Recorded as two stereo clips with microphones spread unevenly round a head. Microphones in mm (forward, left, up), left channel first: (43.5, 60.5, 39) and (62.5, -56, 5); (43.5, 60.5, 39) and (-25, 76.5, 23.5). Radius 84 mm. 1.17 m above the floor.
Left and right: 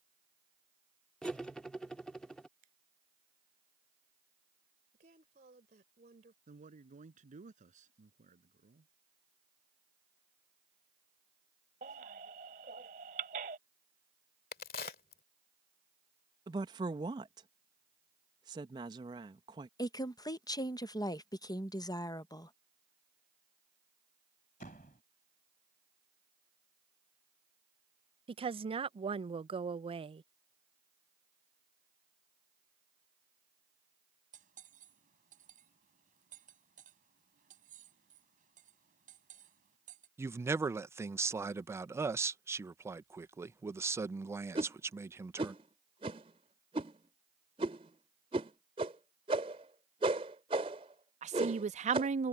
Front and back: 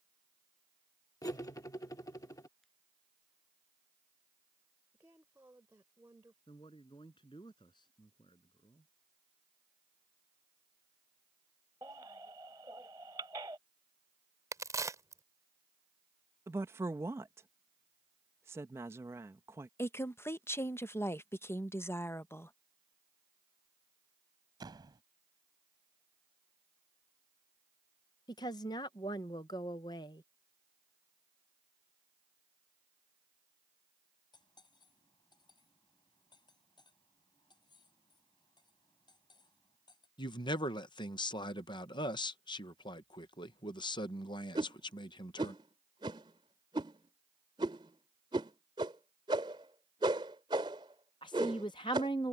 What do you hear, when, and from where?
1.2 s cutlery clinking: 20° left
2.6 s a finger snap: 100° right
4.9 s a woman speaking: 120° right
6.5 s a man speaking: 65° right
11.8 s a baby crying: 125° right
14.5 s a crack: 125° left
16.5 s a woman speaking: 135° right
19.8 s a woman speaking: 40° left
24.6 s a door slam: 145° left
28.3 s a woman speaking: 55° right
34.3 s cutlery clinking: 70° right
40.2 s a man speaking: 20° right
44.5 s a whoosh: 145° right
51.2 s a woman speaking: 60° right